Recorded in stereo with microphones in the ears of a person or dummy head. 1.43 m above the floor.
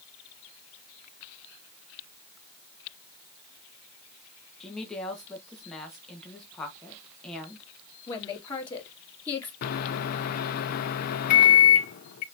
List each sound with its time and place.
4.6 s a woman speaking: centre (ahead or behind), 1.4 m
8.1 s a woman speaking: 30° left (ahead or behind), 1.7 m
9.6 s a microwave: 50° left (ahead or behind), 0.5 m